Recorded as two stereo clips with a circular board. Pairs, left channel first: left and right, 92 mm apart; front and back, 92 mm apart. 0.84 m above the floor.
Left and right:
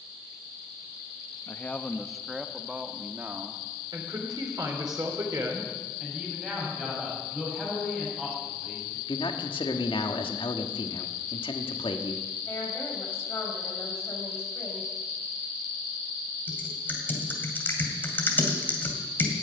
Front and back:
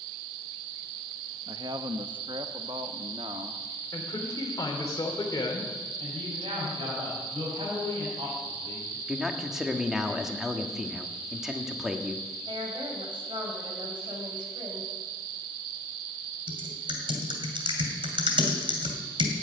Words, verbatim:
I haven't a scrap about me now. And couldn't he find himself again? And even now, Jada, look heavily and awkwardly. Do not consider me now as an elegant female, intending to plague you. They are very much stronger than those sown in spring.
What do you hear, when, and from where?
1.5 s a man speaking: 150° left, 0.7 m; by 3.6 s 150° right, 1.5 m
3.9 s a man speaking: 50° right, 3 m
6.0 s a man speaking: 175° right, 6 m
9.1 s a man speaking: 95° left, 1.5 m
12.5 s a woman speaking: 150° left, 5 m
16.5 s typing on a keyboard: 160° left, 2.5 m